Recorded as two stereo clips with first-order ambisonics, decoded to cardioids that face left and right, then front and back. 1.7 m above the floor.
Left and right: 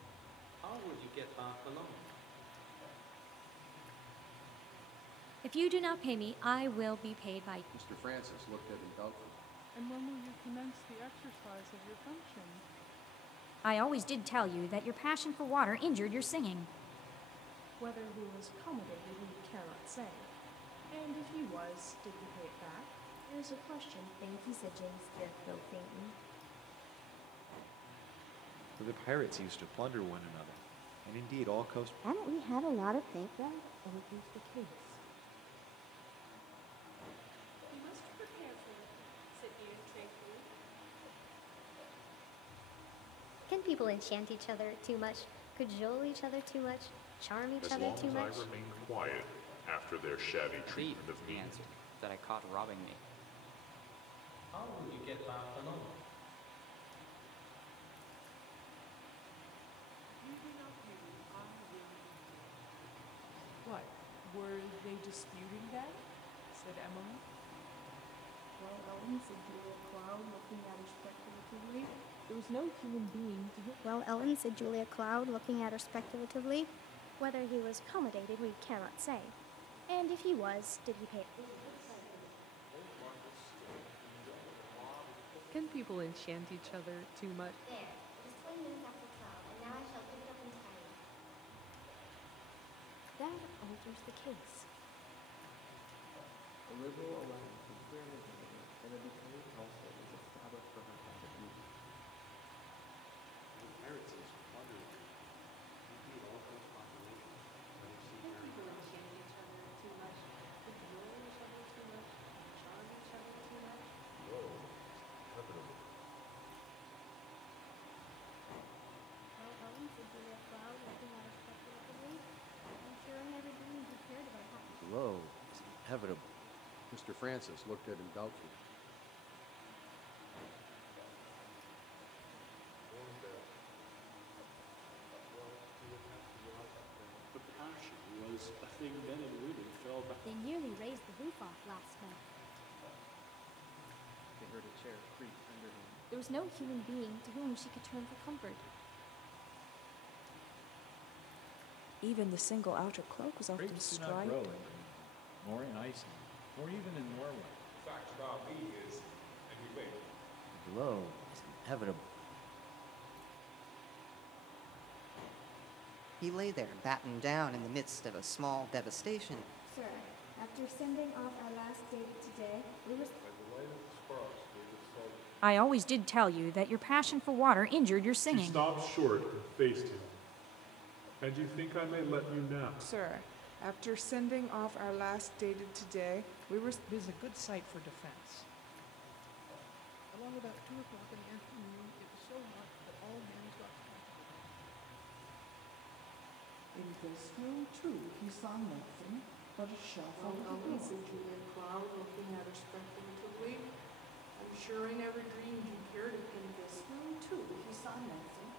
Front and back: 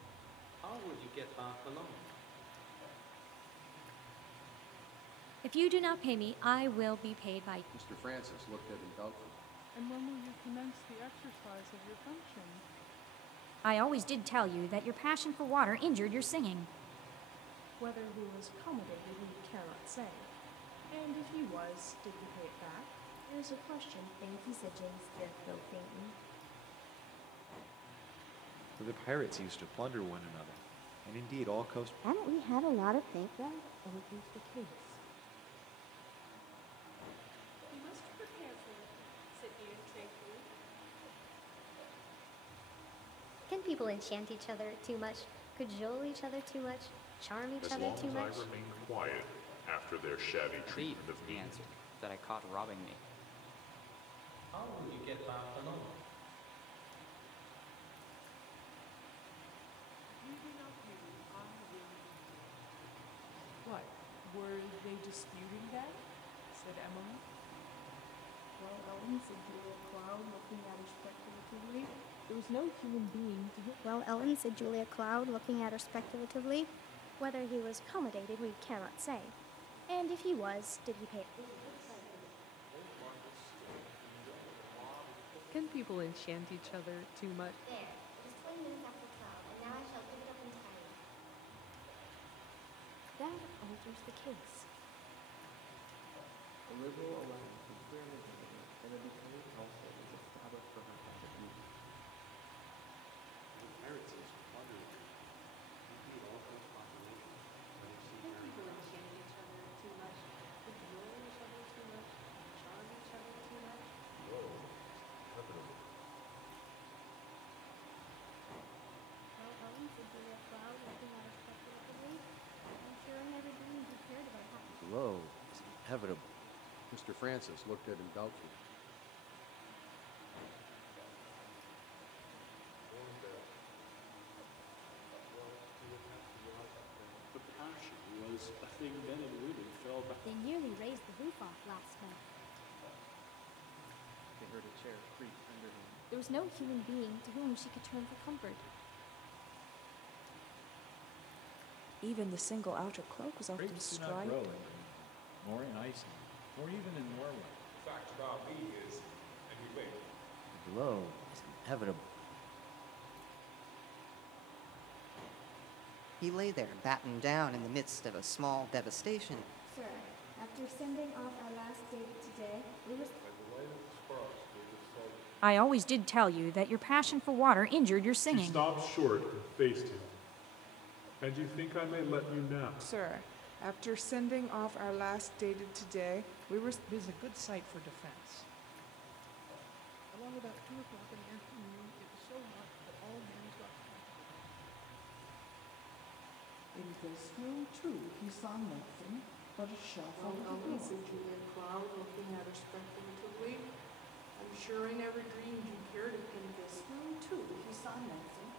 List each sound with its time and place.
0.6 s a man speaking: 115° right, 4 m
5.4 s a woman speaking: 155° right, 0.7 m
7.7 s a man speaking: 105° right, 3 m
9.8 s a woman speaking: 5° right, 0.6 m
13.6 s a woman speaking: 155° left, 0.8 m
17.8 s a woman speaking: 155° right, 2.5 m
24.2 s a woman speaking: 45° left, 3.5 m
28.8 s a man speaking: 105° right, 1.1 m
32.0 s a woman speaking: 160° right, 0.7 m
33.4 s a woman speaking: 95° right, 1.1 m
37.7 s a woman speaking: 110° right, 5 m
43.5 s a woman speaking: 85° left, 1.6 m
47.6 s a man speaking: 40° left, 5 m
50.7 s a man speaking: 75° right, 1.4 m
54.5 s a man speaking: 165° left, 9.5 m
60.1 s a woman speaking: 60° right, 3.5 m
63.6 s a woman speaking: 30° left, 2.5 m
68.6 s a woman speaking: 40° right, 2.5 m
72.3 s a woman speaking: 25° right, 1.0 m
73.8 s a woman speaking: 35° left, 0.6 m
77.2 s a woman speaking: 105° right, 0.6 m
81.3 s a man speaking: 110° right, 7 m
82.7 s a man speaking: 140° left, 7.5 m
85.5 s a woman speaking: 30° right, 0.8 m
87.7 s a woman speaking: 175° right, 8 m
93.2 s a woman speaking: 135° left, 1.9 m
96.7 s a man speaking: 155° left, 3.5 m
103.5 s a man speaking: 155° left, 5.5 m
108.2 s a woman speaking: 125° right, 5.5 m
114.0 s a man speaking: 35° left, 6 m
119.4 s a woman speaking: 160° left, 1.8 m
124.7 s a man speaking: 130° right, 0.7 m
126.9 s a man speaking: 10° left, 1.0 m
132.9 s a man speaking: 5° right, 4.5 m
137.3 s a man speaking: 35° right, 4 m
140.2 s a woman speaking: 5° right, 1.2 m
144.4 s a man speaking: 165° left, 2 m
146.1 s a woman speaking: 15° right, 1.1 m
152.0 s a woman speaking: 100° left, 1.0 m
153.6 s a man speaking: 30° left, 2.5 m
157.7 s a man speaking: 170° right, 9 m
160.5 s a man speaking: 135° right, 1.2 m
166.2 s a man speaking: 145° right, 1.0 m
169.7 s a woman speaking: 95° left, 5 m
173.2 s a man speaking: 140° left, 6.5 m
175.4 s a woman speaking: 135° right, 0.5 m
178.3 s a man speaking: 55° right, 3.5 m
182.8 s a woman speaking: 125° right, 1.2 m
186.9 s a man speaking: 135° left, 1.9 m
190.1 s a man speaking: 125° left, 2 m
196.7 s a woman speaking: 60° right, 2.5 m
200.2 s a woman speaking: 140° right, 6 m
206.3 s a woman speaking: 130° right, 5.5 m